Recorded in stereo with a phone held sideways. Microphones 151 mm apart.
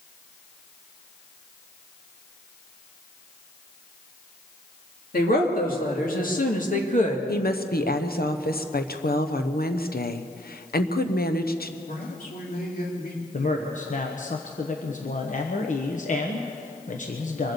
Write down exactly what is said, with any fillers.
They wrote those letters as soon as they could. He must be at his office by twelve on Wednesday and could manage to... Perhaps we may yet meet... The murderess now sucks the victim's blood at her ease, and, when she has done,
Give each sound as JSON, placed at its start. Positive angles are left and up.
{"t": 5.1, "sound": "a woman speaking", "side_deg": 70, "distance_m": 2.5}
{"t": 7.3, "sound": "a woman speaking", "side_deg": 80, "distance_m": 0.9}
{"t": 11.9, "sound": "a man speaking", "side_deg": 70, "distance_m": 3.0}
{"t": 13.3, "sound": "a man speaking", "side_deg": 55, "distance_m": 1.1}